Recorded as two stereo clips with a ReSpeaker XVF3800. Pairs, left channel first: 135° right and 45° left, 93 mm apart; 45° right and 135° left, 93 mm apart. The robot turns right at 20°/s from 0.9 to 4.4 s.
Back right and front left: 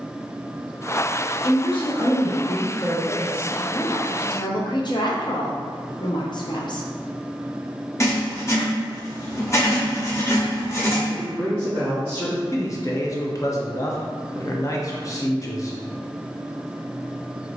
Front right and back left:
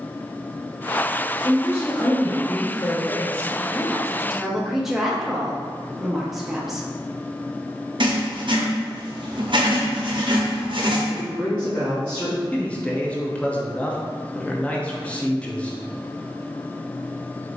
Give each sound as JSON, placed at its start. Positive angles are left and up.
{"t": 1.4, "sound": "a woman speaking", "azimuth_deg": -115, "distance_m": 1.2}
{"t": 3.7, "sound": "a woman speaking", "azimuth_deg": -155, "distance_m": 0.7}
{"t": 8.0, "sound": "writing", "azimuth_deg": 165, "distance_m": 0.7}
{"t": 11.1, "sound": "a man speaking", "azimuth_deg": -20, "distance_m": 1.6}
{"t": 12.5, "sound": "a man speaking", "azimuth_deg": -115, "distance_m": 0.6}